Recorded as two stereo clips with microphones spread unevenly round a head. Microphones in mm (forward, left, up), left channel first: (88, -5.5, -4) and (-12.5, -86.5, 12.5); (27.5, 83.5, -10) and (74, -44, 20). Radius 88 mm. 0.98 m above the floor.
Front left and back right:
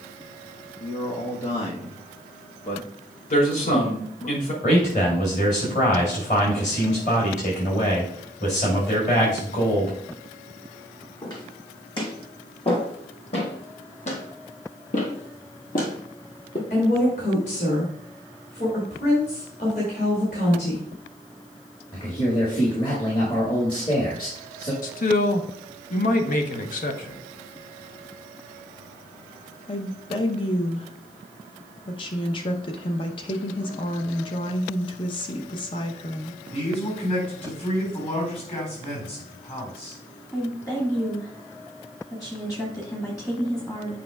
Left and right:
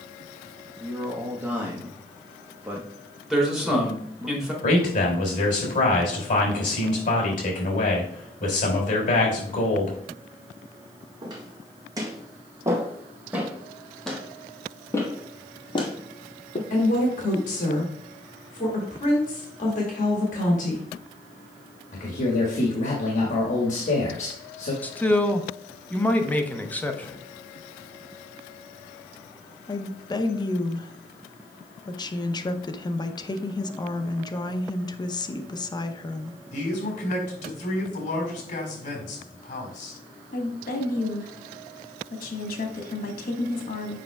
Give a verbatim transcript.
You're all dying, but... There's a son. In Great then was their surprise to find Kasim's body taken away, with some of their bags of gold. And what a coat, sir, for a prince of the Cavalcanti. I could hear their feet rattling up our old stairs. So still, you might make an exception. I beg you. But she interrupted him by taking his arm and drawing him to a seat beside her. These were connected to three of the largest gas vents in the palace. I beg you. But she interrupted him by taking his arm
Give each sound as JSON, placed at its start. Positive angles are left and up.
{"t": 0.8, "sound": "a man speaking", "azimuth_deg": 10, "distance_m": 1.3}
{"t": 3.3, "sound": "a man speaking", "azimuth_deg": 20, "distance_m": 3.0}
{"t": 4.6, "sound": "a man speaking", "azimuth_deg": 90, "distance_m": 4.0}
{"t": 11.2, "sound": "footsteps", "azimuth_deg": -20, "distance_m": 3.0}
{"t": 16.7, "sound": "a woman speaking", "azimuth_deg": 90, "distance_m": 2.0}
{"t": 21.9, "sound": "a man speaking", "azimuth_deg": 95, "distance_m": 1.5}
{"t": 24.8, "sound": "a man speaking", "azimuth_deg": 35, "distance_m": 1.0}
{"t": 29.7, "sound": "a woman speaking", "azimuth_deg": 75, "distance_m": 0.7}
{"t": 36.5, "sound": "a man speaking", "azimuth_deg": 95, "distance_m": 4.0}
{"t": 40.3, "sound": "a woman speaking", "azimuth_deg": 110, "distance_m": 1.5}